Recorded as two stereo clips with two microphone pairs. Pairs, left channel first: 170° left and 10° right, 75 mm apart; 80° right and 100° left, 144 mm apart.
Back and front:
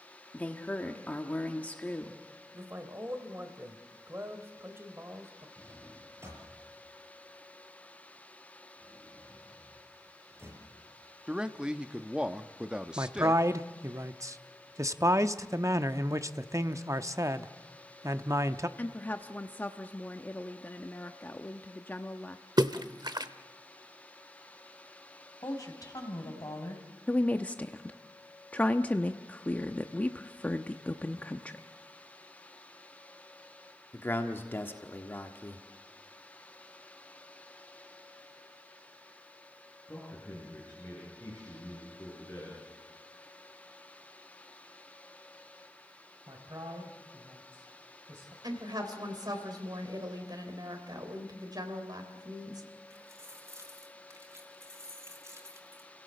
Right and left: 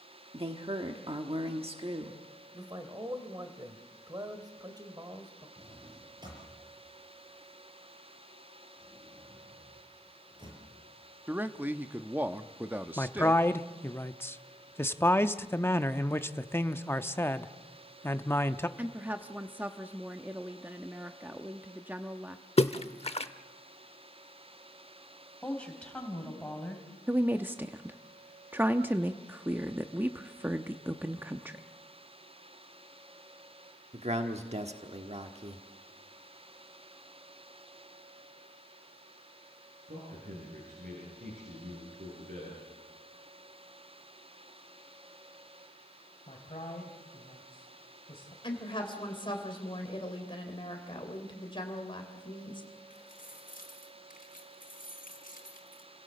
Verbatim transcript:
They heard our whirring screw. You'll find all you want there. Gloves, punching balls. Directly he could walk without a My stick. My pride, he writes, despised the manner in which the things are said, and my intelligence. And perhaps one suffers more in Italy than in America, owing to the general lack. Hold your tongue, little baller. So we made a stand, trying to make clear that we preferred the open country. The ground was desperately rocky. Doctor Hendricks made a hasty move to go to bed. My pride, and perhaps one suffers more in Italy than in America, owing to the general lack of means.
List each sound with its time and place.
0.3 s a woman speaking: 115° left, 1.2 m
2.5 s a man speaking: 40° left, 2.5 m
5.6 s a drawer: 40° left, 7 m
11.3 s a man speaking: 50° left, 0.7 m
13.0 s a man speaking: 15° right, 0.7 m
18.8 s a woman speaking: 170° left, 0.8 m
22.6 s a splash: 35° right, 0.8 m
25.4 s a woman speaking: 160° right, 3.5 m
27.1 s a woman speaking: 160° left, 0.7 m
33.9 s a man speaking: 120° left, 1.3 m
39.9 s a man speaking: 100° left, 7.5 m
46.3 s a man speaking: 35° right, 3 m
48.4 s a woman speaking: 25° right, 3 m
52.9 s keys jangling: 65° right, 4 m